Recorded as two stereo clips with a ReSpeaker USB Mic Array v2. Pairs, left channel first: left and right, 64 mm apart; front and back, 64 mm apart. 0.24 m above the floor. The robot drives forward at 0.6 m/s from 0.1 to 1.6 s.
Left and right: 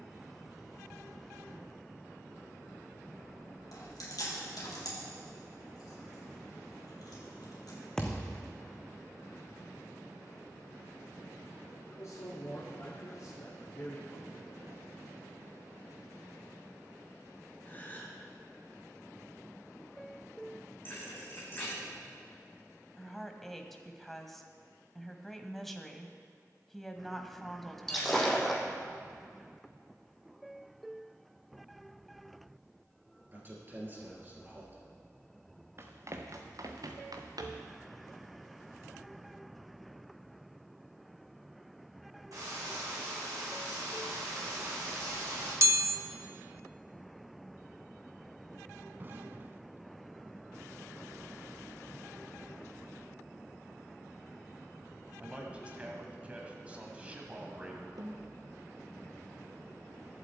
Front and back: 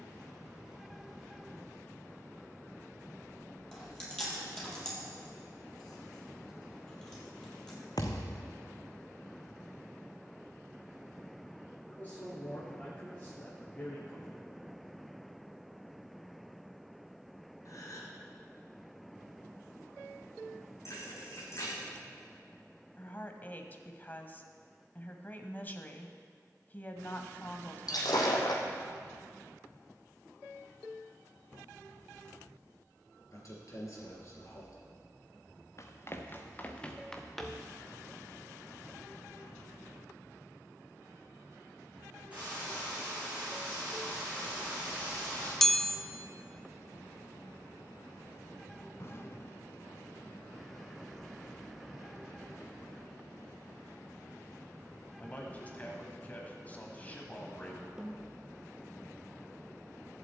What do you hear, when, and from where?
3.7 s chewing: 75° left, 4.5 m
8.0 s a thud: 10° left, 1.5 m
11.8 s a man speaking: 60° left, 5 m
17.6 s a gasp: 25° left, 2 m
20.9 s a thud: 35° left, 5.5 m
23.0 s a woman speaking: 5° left, 1.1 m
27.9 s breaking glass: straight ahead, 2.5 m
33.3 s a man speaking: 35° right, 4 m
35.8 s running footsteps: 45° right, 2.0 m; by 37.7 s 95° right, 2 m
42.3 s frying: 115° right, 5.5 m
45.6 s a chime: 85° right, 0.5 m
49.0 s an explosion: 40° right, 0.8 m
55.2 s a man speaking: 40° right, 1.5 m
58.0 s a snare drum: 105° right, 2.0 m